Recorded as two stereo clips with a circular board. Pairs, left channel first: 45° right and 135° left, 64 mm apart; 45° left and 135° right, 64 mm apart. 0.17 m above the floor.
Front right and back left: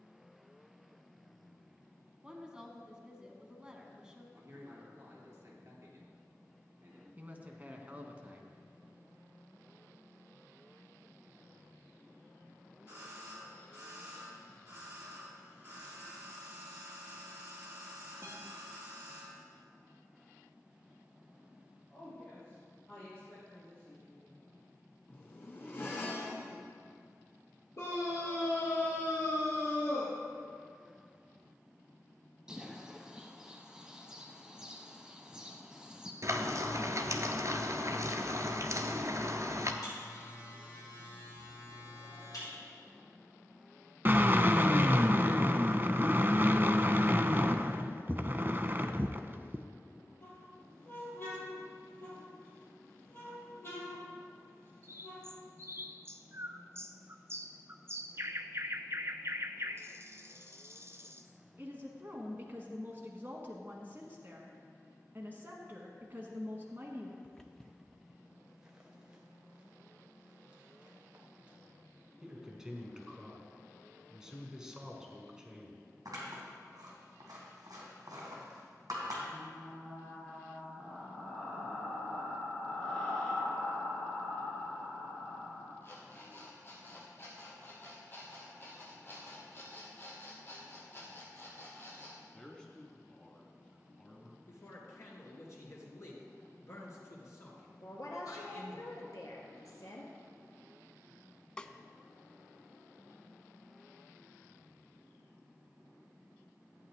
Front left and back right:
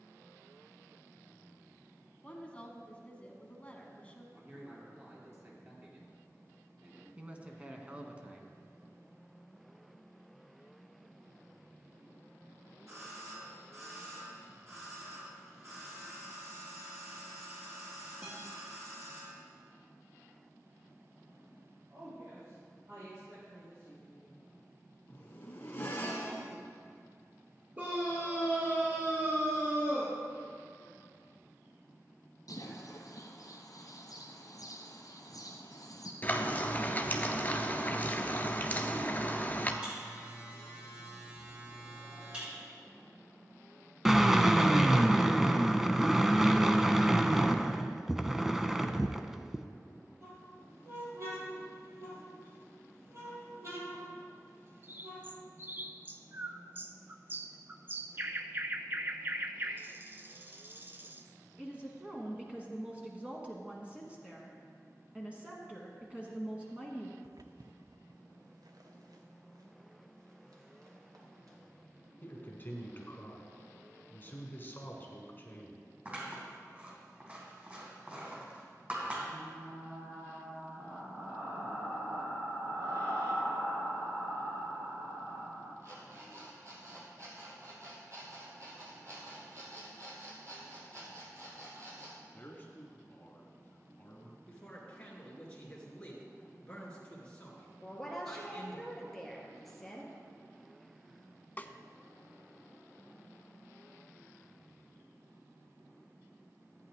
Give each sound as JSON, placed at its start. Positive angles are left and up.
{"t": 2.2, "sound": "a woman speaking", "azimuth_deg": 75, "distance_m": 1.3}
{"t": 4.3, "sound": "a man speaking", "azimuth_deg": 180, "distance_m": 3.0}
{"t": 7.2, "sound": "a man speaking", "azimuth_deg": 175, "distance_m": 1.1}
{"t": 12.9, "sound": "a doorbell", "azimuth_deg": -170, "distance_m": 4.5}
{"t": 18.2, "sound": "a guitar", "azimuth_deg": -170, "distance_m": 3.0}
{"t": 21.9, "sound": "a woman speaking", "azimuth_deg": -110, "distance_m": 4.0}
{"t": 25.1, "sound": "a zipper", "azimuth_deg": -5, "distance_m": 2.5}
{"t": 27.8, "sound": "a scream", "azimuth_deg": -80, "distance_m": 2.5}
{"t": 32.5, "sound": "a bird", "azimuth_deg": 55, "distance_m": 1.3}
{"t": 36.2, "sound": "frying", "azimuth_deg": 105, "distance_m": 0.9}
{"t": 39.8, "sound": "a buzzer", "azimuth_deg": -70, "distance_m": 4.5}
{"t": 44.0, "sound": "a drill", "azimuth_deg": 145, "distance_m": 0.5}
{"t": 50.2, "sound": "a squeak", "azimuth_deg": -95, "distance_m": 3.0}
{"t": 54.8, "sound": "a bird", "azimuth_deg": 175, "distance_m": 0.6}
{"t": 61.6, "sound": "a woman speaking", "azimuth_deg": 170, "distance_m": 1.2}
{"t": 67.2, "sound": "footsteps", "azimuth_deg": -120, "distance_m": 0.6}
{"t": 72.2, "sound": "a man speaking", "azimuth_deg": 60, "distance_m": 1.6}
{"t": 76.0, "sound": "scissors", "azimuth_deg": 160, "distance_m": 3.0}
{"t": 79.3, "sound": "frying", "azimuth_deg": -120, "distance_m": 4.0}
{"t": 85.8, "sound": "an alarm clock", "azimuth_deg": -100, "distance_m": 3.0}
{"t": 92.3, "sound": "a man speaking", "azimuth_deg": 25, "distance_m": 1.6}
{"t": 94.5, "sound": "a man speaking", "azimuth_deg": -25, "distance_m": 2.5}
{"t": 97.8, "sound": "a woman speaking", "azimuth_deg": -40, "distance_m": 2.5}
{"t": 101.6, "sound": "a snare drum", "azimuth_deg": 20, "distance_m": 0.5}